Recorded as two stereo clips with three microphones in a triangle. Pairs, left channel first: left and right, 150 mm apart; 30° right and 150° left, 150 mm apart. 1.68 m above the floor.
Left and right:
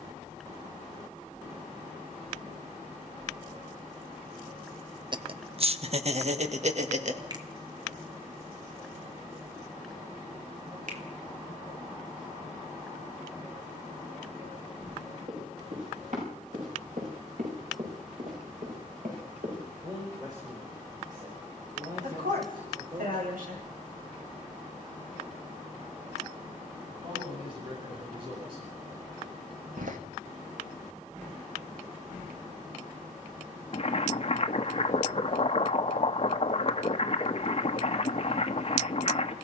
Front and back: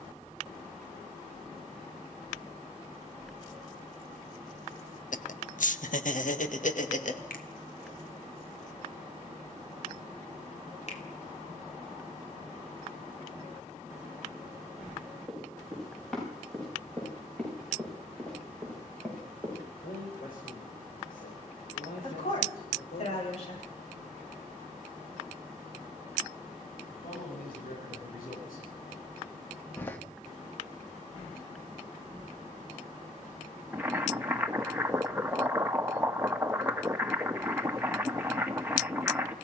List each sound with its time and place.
5.1 s laughter: 35° right, 1.0 m; by 7.2 s 55° right, 2.5 m
7.3 s a finger snap: 30° right, 1.9 m
10.9 s a finger snap: 70° right, 2.5 m
15.3 s running footsteps: 120° right, 9 m; by 19.6 s 110° right, 7.5 m
19.8 s a man speaking: 25° right, 5.5 m
22.0 s a woman speaking: 75° right, 8 m
26.9 s a man speaking: 40° right, 9.5 m
29.8 s a door slam: 105° right, 2 m
33.7 s boiling: 80° left, 1.1 m